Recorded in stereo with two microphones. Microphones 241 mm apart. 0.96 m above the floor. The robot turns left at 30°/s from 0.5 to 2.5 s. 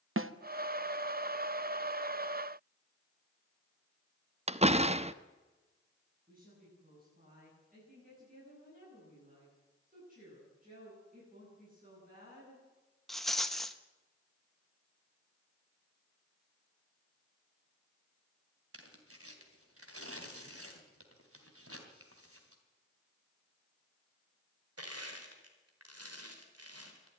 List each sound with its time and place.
0.2 s a snare drum: 60° right (ahead or behind), 0.9 m
4.5 s a door slam: 25° right (ahead or behind), 0.7 m
6.3 s a woman speaking: 35° right (ahead or behind), 9.5 m
13.1 s a rattle: centre (ahead or behind), 1.2 m
18.7 s tearing paper: 65° right (ahead or behind), 3 m
24.8 s crushing: 80° right, 4.5 m